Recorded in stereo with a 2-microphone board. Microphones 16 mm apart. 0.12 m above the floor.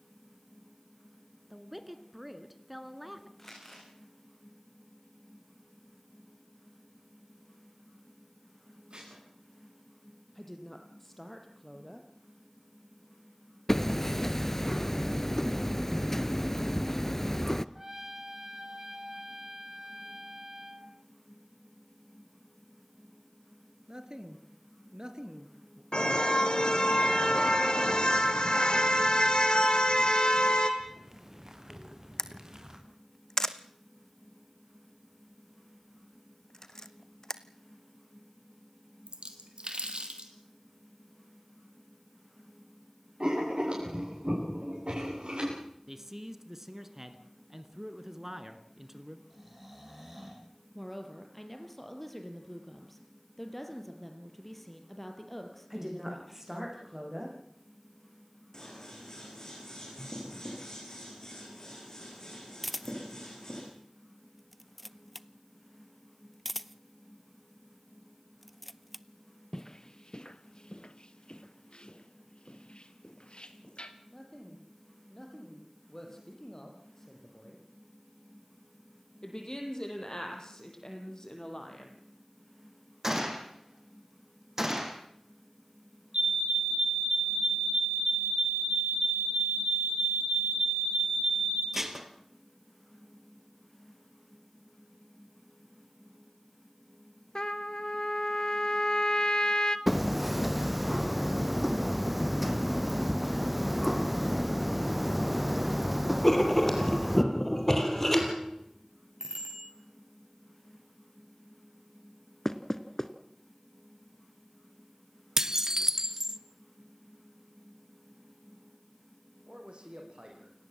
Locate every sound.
1.5 s a woman speaking: 5° right (ahead or behind), 1.5 m
3.4 s crumpling: 15° left (ahead or behind), 9 m
8.9 s dishes clattering: 65° right (ahead or behind), 8.5 m
10.3 s a woman speaking: 10° left (ahead or behind), 3.5 m
13.7 s hammering: 25° left (ahead or behind), 0.6 m
17.8 s a trumpet: 25° right (ahead or behind), 2.5 m
23.9 s a man speaking: 45° right (ahead or behind), 2.5 m
25.9 s a car horn: 55° left (ahead or behind), 2 m
30.8 s footsteps: 20° right (ahead or behind), 3 m; by 32.8 s 35° right (ahead or behind), 5 m
32.2 s a camera shutter: 35° left (ahead or behind), 1.0 m
39.1 s a splash: 70° right (ahead or behind), 3 m
43.2 s writing: 60° right (ahead or behind), 9.5 m
45.9 s a man speaking: 20° right (ahead or behind), 1.6 m
49.3 s snoring: 10° right (ahead or behind), 4.5 m
50.8 s a woman speaking: 5° left (ahead or behind), 3 m
55.7 s a woman speaking: 20° right (ahead or behind), 8 m
58.5 s scissors: 35° left (ahead or behind), 9 m
62.6 s a camera shutter: centre (ahead or behind), 0.5 m
69.5 s footsteps: 30° left (ahead or behind), 0.6 m; by 73.9 s 70° left (ahead or behind), 3 m
74.1 s a man speaking: 25° left (ahead or behind), 4 m
79.2 s a woman speaking: 40° left (ahead or behind), 5 m
83.0 s a gunshot: 30° right (ahead or behind), 4 m
86.1 s a fire alarm: 70° right (ahead or behind), 7 m
91.7 s dishes clattering: 20° right (ahead or behind), 2 m
97.3 s a trumpet: 50° left (ahead or behind), 0.8 m
99.9 s hammering: 5° right (ahead or behind), 2 m
106.2 s writing: 15° left (ahead or behind), 3.5 m
109.2 s a bicycle bell: 30° right (ahead or behind), 9 m
112.5 s knocking: 20° left (ahead or behind), 1.2 m
115.4 s dishes clattering: 30° right (ahead or behind), 1.0 m
119.5 s a man speaking: 75° right (ahead or behind), 5 m